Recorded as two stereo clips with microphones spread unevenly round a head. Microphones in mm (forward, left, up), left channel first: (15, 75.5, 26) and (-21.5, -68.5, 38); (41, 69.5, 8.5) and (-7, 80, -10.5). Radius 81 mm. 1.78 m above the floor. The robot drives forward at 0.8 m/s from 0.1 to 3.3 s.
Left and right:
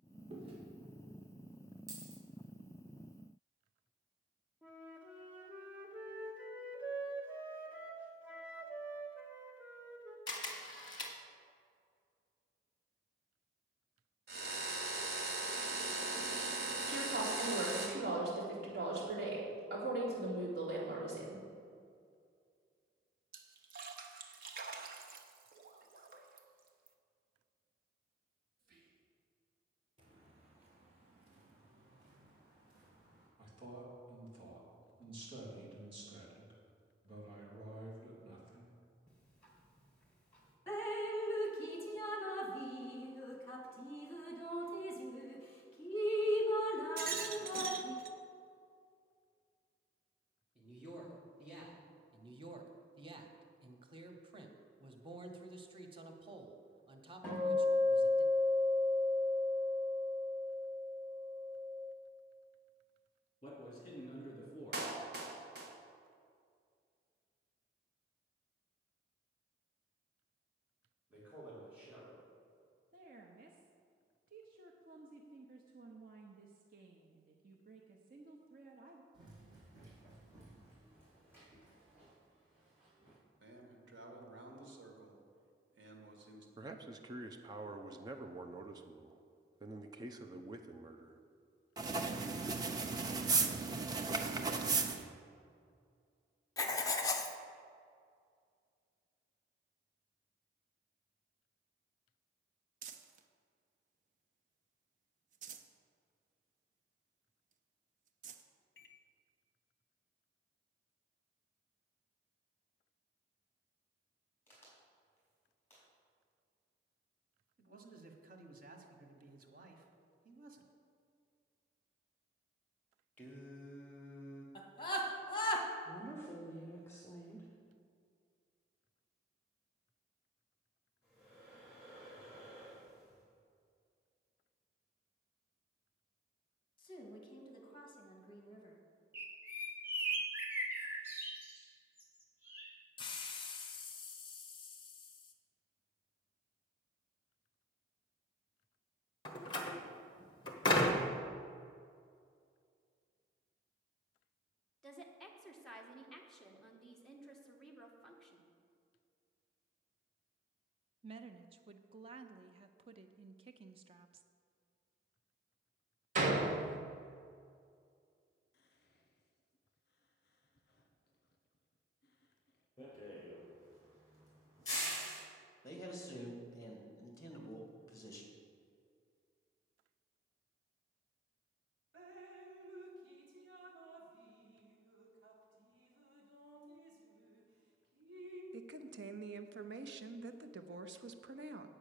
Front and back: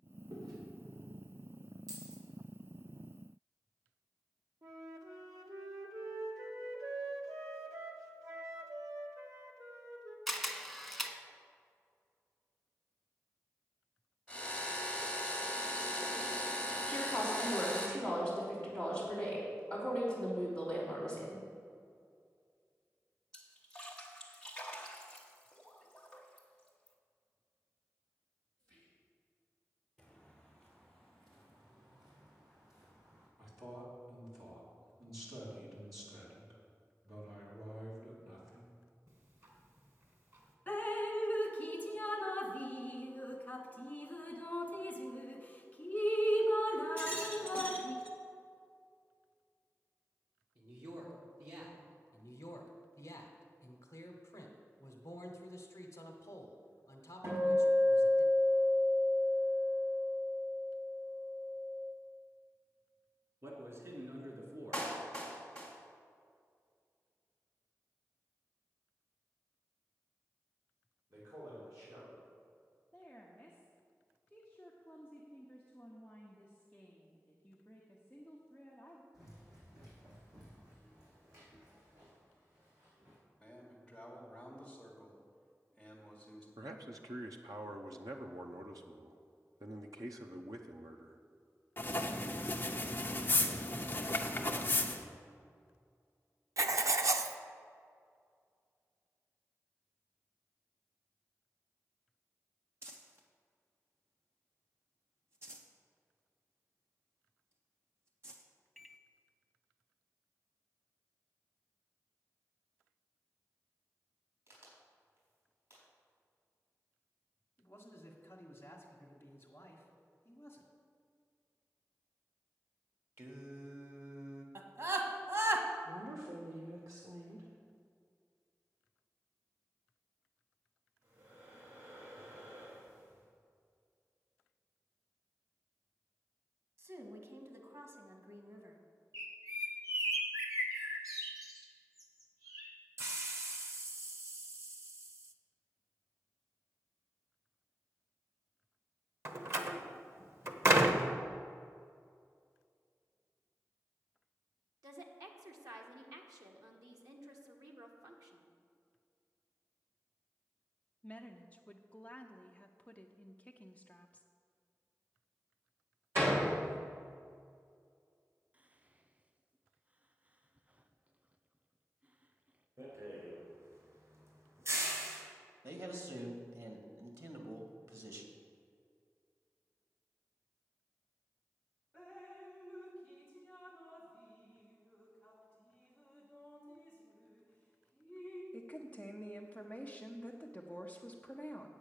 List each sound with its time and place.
0.3 s chewing: 155° right, 2 m; by 0.6 s 160° right, 2.5 m
1.9 s a dropped coin: 170° right, 4 m
4.6 s a flute: 175° right, 1.2 m
10.3 s a camera shutter: 30° left, 1.2 m
14.3 s a drill: 100° right, 2.5 m
16.9 s a woman speaking: 125° right, 4 m
23.3 s a splash: 80° right, 0.9 m
28.6 s whispering: 135° right, 2.5 m
30.0 s footsteps: 80° right, 2 m; by 33.3 s 160° right, 5 m
33.4 s a man speaking: 160° right, 3.5 m
39.1 s ticking: 160° left, 2 m
40.7 s dripping: straight ahead, 1.1 m
47.0 s a rattle: 115° right, 0.8 m
50.5 s a man speaking: 170° left, 2 m
52.1 s a man speaking: 45° right, 1.2 m
57.2 s a guitar: 160° left, 4.5 m
63.4 s a man speaking: 140° left, 3 m
64.7 s a clap: 120° right, 1.9 m
71.1 s a man speaking: 175° left, 3 m
72.9 s a woman speaking: 75° right, 0.8 m
79.1 s running footsteps: 160° right, 4 m; by 83.2 s 170° left, 7 m
83.4 s a man speaking: 95° right, 1.8 m
86.6 s a man speaking: 165° right, 0.7 m
91.8 s writing: 40° right, 0.6 m
96.6 s writing: 145° left, 0.7 m
102.8 s crumpling: 125° right, 0.6 m
108.8 s a microwave: 60° left, 0.7 m
114.5 s a crack: 150° left, 4 m
117.6 s a man speaking: 70° right, 1.4 m
123.2 s singing: 155° left, 1.4 m
124.5 s a scream: 135° left, 1.8 m
125.8 s a woman speaking: 150° left, 1.1 m
131.0 s breathing: 170° left, 4 m
136.8 s a woman speaking: 135° left, 1.8 m
139.1 s a bird: 175° right, 1.3 m
143.0 s a hiss: 135° left, 0.9 m
149.2 s a door slam: 135° left, 1.0 m
154.8 s a woman speaking: 165° left, 1.4 m
161.0 s a woman speaking: 55° right, 0.5 m
166.2 s a door slam: 125° right, 1.1 m
168.5 s whispering: 100° left, 0.8 m
172.8 s a rattle: 145° left, 4 m
175.6 s a man speaking: 145° left, 2.0 m
181.9 s dripping: 105° right, 1.7 m
188.5 s a woman speaking: 90° right, 0.8 m